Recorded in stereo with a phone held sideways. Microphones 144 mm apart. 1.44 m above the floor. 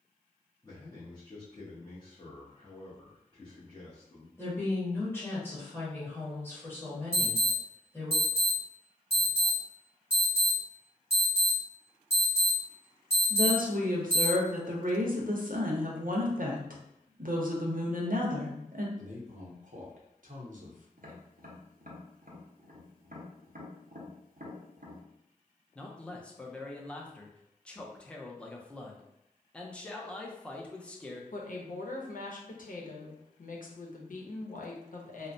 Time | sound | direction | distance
0.6 | a man speaking | 25° left (ahead or behind) | 0.9 m
4.4 | a woman speaking | 15° left (ahead or behind) | 1.3 m
7.1 | an alarm | 20° left (ahead or behind) | 1.6 m
13.3 | a woman speaking | 75° right (ahead or behind) | 0.7 m
19.0 | a man speaking | 65° right (ahead or behind) | 0.7 m
21.0 | tapping | 80° right | 0.6 m
25.8 | a man speaking | 5° left (ahead or behind) | 0.5 m
31.3 | a woman speaking | 70° left (ahead or behind) | 0.7 m